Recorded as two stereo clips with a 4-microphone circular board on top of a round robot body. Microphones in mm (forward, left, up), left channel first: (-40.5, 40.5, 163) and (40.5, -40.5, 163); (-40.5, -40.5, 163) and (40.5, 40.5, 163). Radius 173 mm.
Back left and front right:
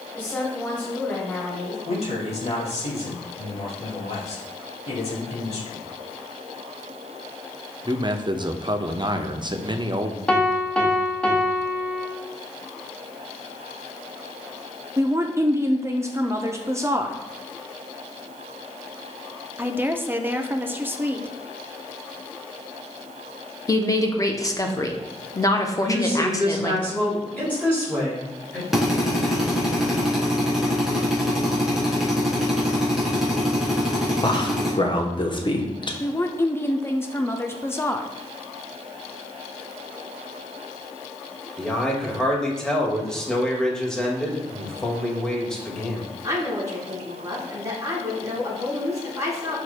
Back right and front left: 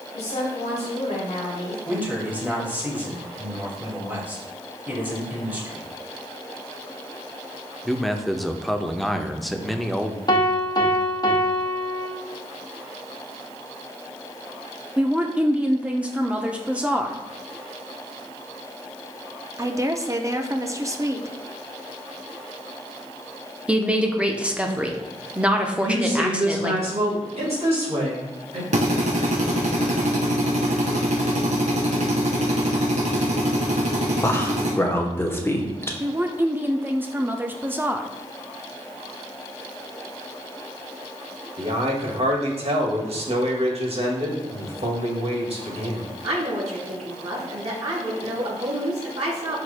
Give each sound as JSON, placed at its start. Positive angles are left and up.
{"t": 0.1, "sound": "a woman speaking", "azimuth_deg": -150, "distance_m": 2.5}
{"t": 1.9, "sound": "a man speaking", "azimuth_deg": 120, "distance_m": 3.0}
{"t": 7.8, "sound": "a man speaking", "azimuth_deg": -45, "distance_m": 1.0}
{"t": 10.3, "sound": "a piano", "azimuth_deg": -145, "distance_m": 1.8}
{"t": 15.0, "sound": "a woman speaking", "azimuth_deg": -20, "distance_m": 0.9}
{"t": 19.6, "sound": "a woman speaking", "azimuth_deg": 10, "distance_m": 1.0}
{"t": 23.7, "sound": "a woman speaking", "azimuth_deg": 115, "distance_m": 1.3}
{"t": 25.8, "sound": "a woman speaking", "azimuth_deg": 60, "distance_m": 3.5}
{"t": 28.7, "sound": "a drill", "azimuth_deg": 40, "distance_m": 3.0}
{"t": 34.2, "sound": "a man speaking", "azimuth_deg": 165, "distance_m": 1.6}
{"t": 36.0, "sound": "a woman speaking", "azimuth_deg": 95, "distance_m": 0.9}
{"t": 41.6, "sound": "a man speaking", "azimuth_deg": 50, "distance_m": 2.5}
{"t": 46.2, "sound": "a woman speaking", "azimuth_deg": 15, "distance_m": 4.0}